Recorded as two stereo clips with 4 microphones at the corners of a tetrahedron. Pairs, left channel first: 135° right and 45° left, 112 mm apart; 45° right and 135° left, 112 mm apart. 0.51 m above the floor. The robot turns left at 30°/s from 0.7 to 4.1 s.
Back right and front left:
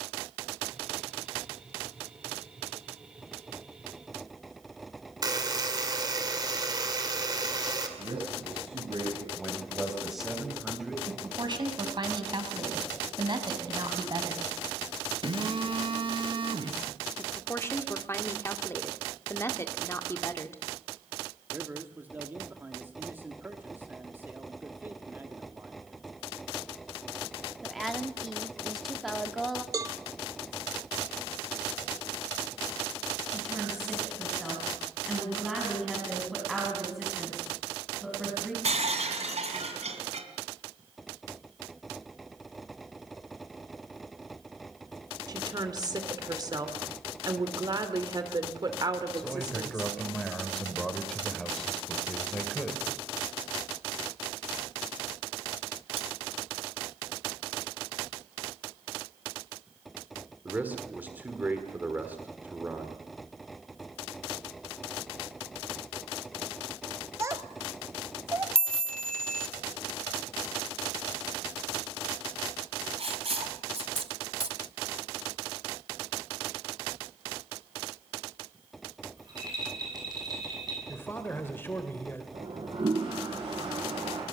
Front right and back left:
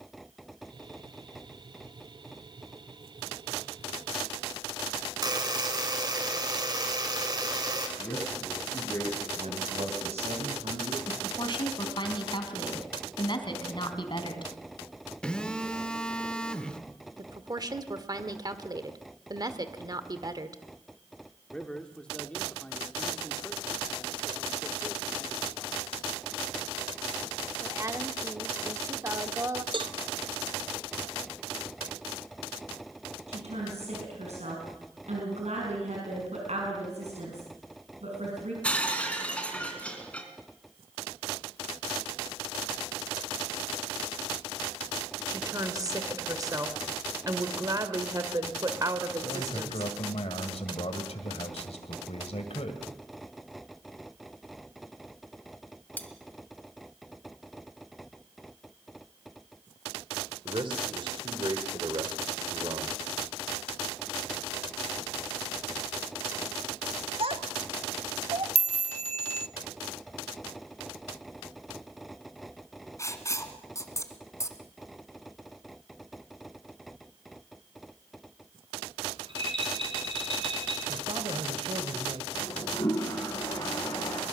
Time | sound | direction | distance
5.2 | a buzzer | 90° left | 2.5 m
8.0 | a man speaking | 15° left | 4.5 m
9.4 | a man speaking | 135° left | 4 m
11.1 | a woman speaking | straight ahead | 3.5 m
15.2 | a phone buzzing | 35° left | 1.0 m
17.2 | a woman speaking | 170° left | 1.4 m
21.5 | a man speaking | 15° left | 1.3 m
27.6 | a woman speaking | 135° left | 1.1 m
29.7 | a cowbell | 100° left | 0.7 m
33.3 | a woman speaking | 130° left | 5 m
38.6 | breaking glass | 35° left | 3 m
45.3 | a woman speaking | 85° left | 2 m
49.2 | a man speaking | 50° right | 1.7 m
56.0 | cutlery clinking | 30° left | 1.7 m
60.5 | a man speaking | 115° left | 1.9 m
67.2 | a child speaking | 110° left | 1.5 m
68.5 | a chime | 140° left | 0.5 m
73.0 | writing | 20° left | 1.5 m
79.2 | a rattle | 95° left | 5.5 m
80.9 | a man speaking | 155° left | 1.8 m
82.3 | a toilet flushing | 10° left | 8.5 m